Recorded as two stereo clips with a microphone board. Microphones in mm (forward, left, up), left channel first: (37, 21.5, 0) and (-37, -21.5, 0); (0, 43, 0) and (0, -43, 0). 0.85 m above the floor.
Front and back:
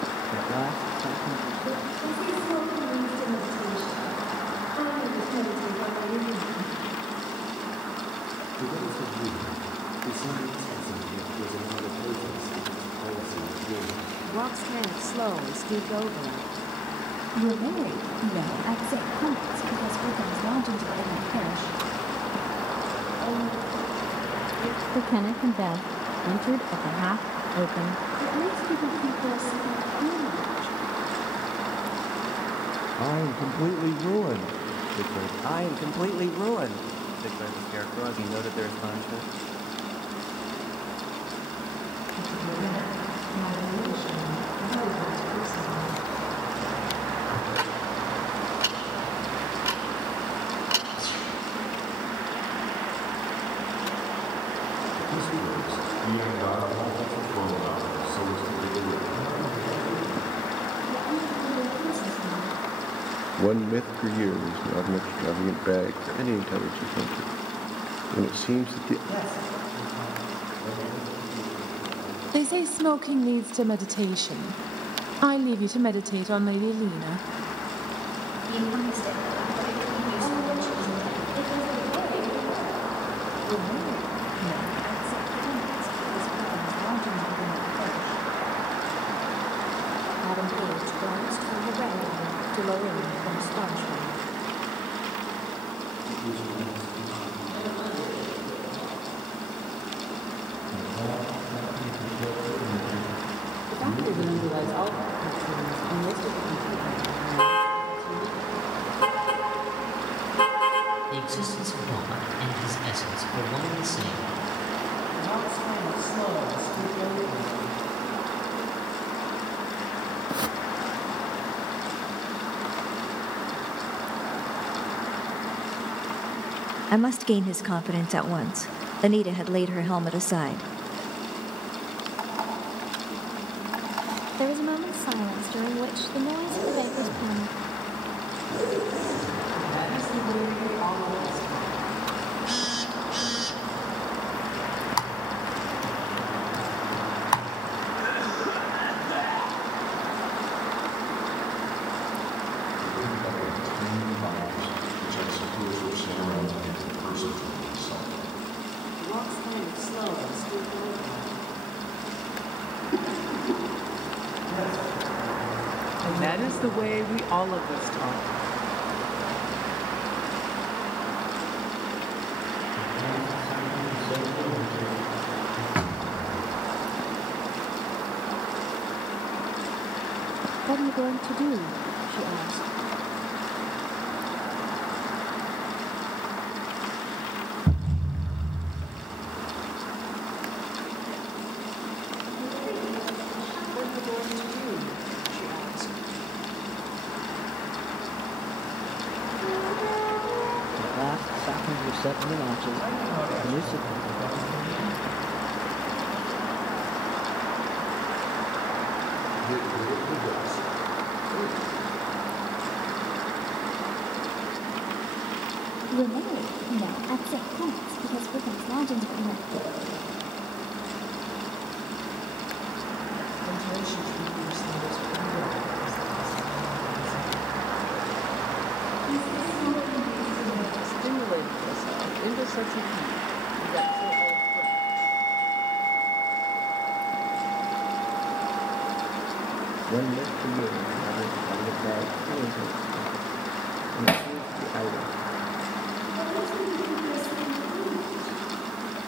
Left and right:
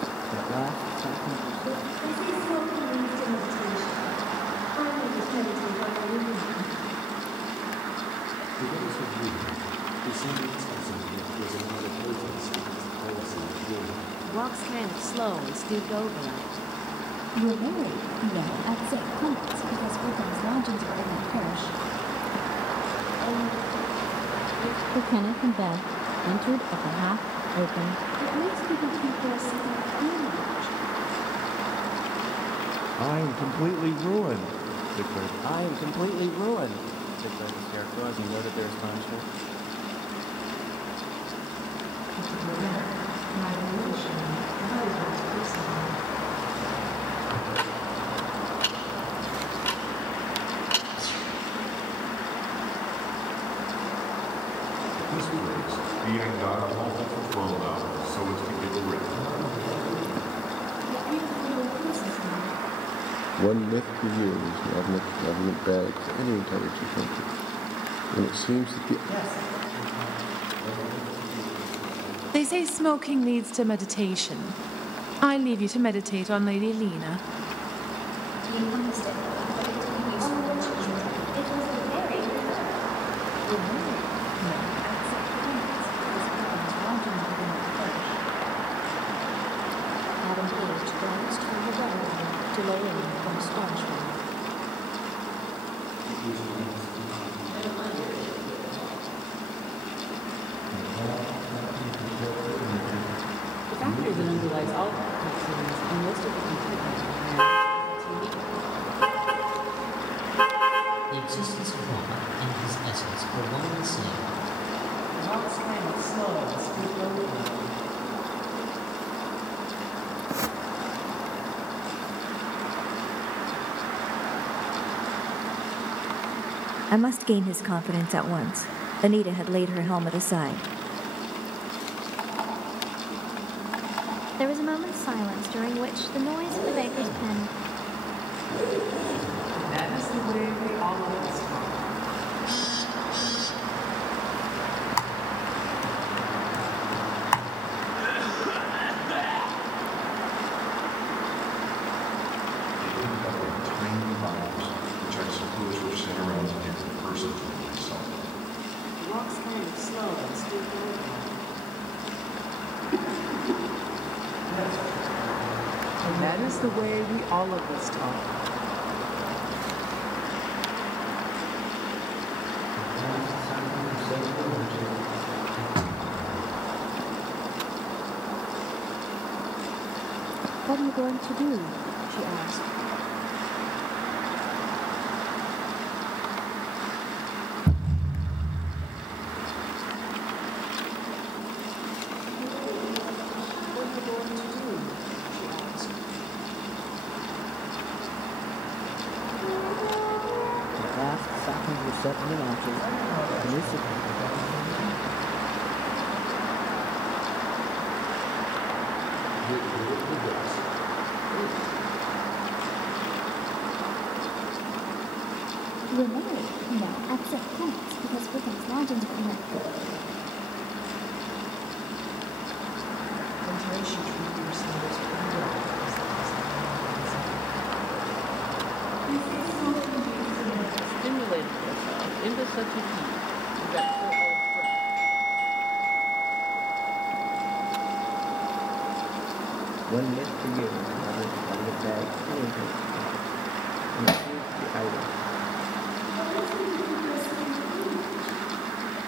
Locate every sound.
0.3 s a man speaking: straight ahead, 0.7 m; by 1.9 s 150° left, 1.6 m
2.0 s a woman speaking: 45° left, 3.5 m
8.6 s a man speaking: 95° left, 2 m
14.3 s a woman speaking: 170° right, 0.8 m
17.4 s a woman speaking: 110° right, 1.7 m
23.2 s a woman speaking: 70° left, 5.5 m
24.9 s a woman speaking: 85° right, 0.6 m
28.2 s a woman speaking: 105° right, 2 m
33.0 s a man speaking: 15° left, 0.7 m
35.4 s a man speaking: 85° left, 0.9 m
42.2 s a woman speaking: 5° left, 8 m
47.3 s ticking: 150° left, 1.5 m
51.0 s a gunshot: 60° left, 5 m
55.0 s a man speaking: 10° left, 5.5 m
59.1 s a man speaking: 40° left, 5 m
60.9 s a woman speaking: 10° right, 7 m
63.4 s a man speaking: 100° left, 0.8 m
69.1 s a man speaking: 60° left, 4.5 m
70.6 s a man speaking: 65° left, 5.5 m
72.3 s a woman speaking: 175° right, 0.6 m
78.5 s a woman speaking: 140° left, 4.5 m
80.2 s a woman speaking: 5° left, 6.5 m
83.4 s a woman speaking: 25° right, 2 m
90.2 s a woman speaking: 90° right, 2.5 m
96.1 s a man speaking: 40° left, 10 m
97.5 s a man speaking: 30° left, 10 m
100.7 s a man speaking: 95° left, 5.5 m
103.7 s a woman speaking: 170° left, 2.5 m
107.4 s a car horn: 15° left, 4 m
111.1 s a man speaking: 115° left, 3.5 m
115.2 s a woman speaking: 20° left, 5.5 m
120.3 s a whoosh: 135° right, 1.0 m
126.9 s a woman speaking: 45° right, 0.6 m
132.2 s an alarm clock: 155° left, 3.5 m
134.4 s a woman speaking: 170° right, 0.8 m
136.5 s a zipper: 160° left, 1.5 m
139.6 s a woman speaking: 5° right, 6 m
142.5 s a phone buzzing: 120° left, 1.4 m
145.0 s typing on a keyboard: 40° left, 1.0 m
148.0 s a cough: 5° left, 1.1 m
152.8 s a man speaking: 10° right, 5.5 m
159.0 s a woman speaking: 45° left, 2.5 m
162.9 s a rattle: 15° right, 5.5 m
164.5 s a man speaking: 65° left, 7.5 m
166.1 s a woman speaking: 45° right, 1.0 m
172.8 s a man speaking: straight ahead, 9 m
175.8 s knocking: 80° right, 1.9 m
180.7 s a woman speaking: 140° right, 0.8 m
187.7 s a thud: 110° right, 0.9 m
192.4 s a woman speaking: 110° left, 8.5 m
193.8 s a woman speaking: 120° left, 3.5 m
199.4 s a flute: 80° left, 2.5 m
200.8 s a man speaking: 135° left, 0.7 m
202.8 s a man speaking: 135° left, 5.5 m
209.4 s a man speaking: 70° left, 3 m
215.9 s a woman speaking: 55° left, 1.5 m
219.5 s dripping: 20° left, 7.5 m
223.4 s a woman speaking: 10° right, 4.5 m
229.1 s a woman speaking: 15° left, 8 m
230.8 s a woman speaking: 160° left, 0.9 m
233.8 s a doorbell: 5° right, 1.9 m
239.9 s a man speaking: 20° right, 1.2 m
244.1 s hammering: 90° left, 0.9 m
246.2 s a woman speaking: 85° left, 8.5 m